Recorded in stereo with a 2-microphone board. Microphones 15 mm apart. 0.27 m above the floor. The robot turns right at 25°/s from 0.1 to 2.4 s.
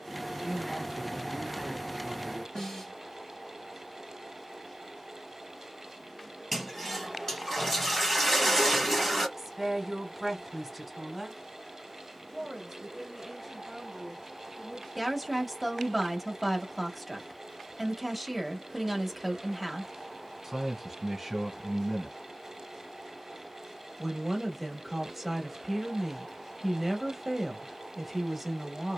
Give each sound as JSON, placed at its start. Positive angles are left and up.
{"t": 0.4, "sound": "a woman speaking", "side_deg": -20, "distance_m": 0.9}
{"t": 2.5, "sound": "a snare drum", "side_deg": 45, "distance_m": 1.8}
{"t": 6.5, "sound": "a toilet flushing", "side_deg": 25, "distance_m": 1.6}
{"t": 9.4, "sound": "a woman speaking", "side_deg": -20, "distance_m": 1.2}
{"t": 12.3, "sound": "a woman speaking", "side_deg": -20, "distance_m": 1.4}
{"t": 14.9, "sound": "a woman speaking", "side_deg": -5, "distance_m": 1.0}
{"t": 20.4, "sound": "a man speaking", "side_deg": -25, "distance_m": 1.5}
{"t": 24.0, "sound": "a woman speaking", "side_deg": -20, "distance_m": 1.0}